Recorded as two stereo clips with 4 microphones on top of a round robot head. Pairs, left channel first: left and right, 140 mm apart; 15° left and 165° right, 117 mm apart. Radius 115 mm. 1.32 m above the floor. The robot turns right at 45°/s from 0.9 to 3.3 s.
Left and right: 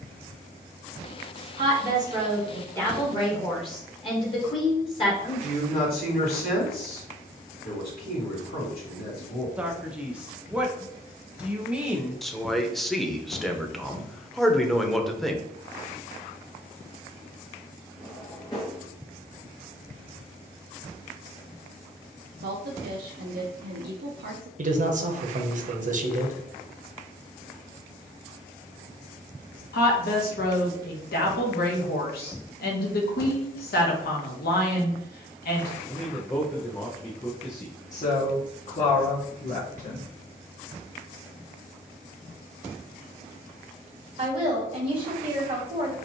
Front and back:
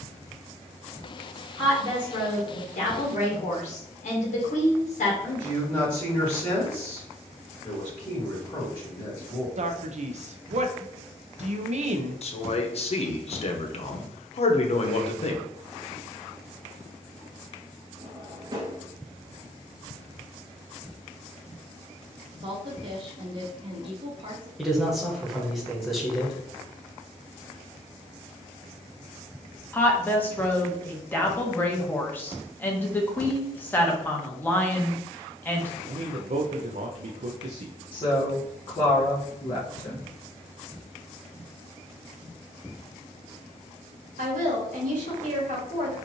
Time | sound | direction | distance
1.6 | a woman speaking | 45° right | 1.3 m
5.2 | a man speaking | 80° left | 2.0 m
9.6 | a man speaking | 170° right | 0.7 m
12.2 | a man speaking | straight ahead | 0.9 m
18.0 | a drawer | 155° left | 0.8 m
22.4 | a woman speaking | 110° right | 0.6 m
24.6 | a man speaking | 80° right | 1.0 m
29.7 | a woman speaking | 90° left | 1.2 m
35.9 | a man speaking | 165° left | 0.5 m
37.9 | a woman speaking | 60° left | 1.4 m
44.2 | a woman speaking | 150° right | 2 m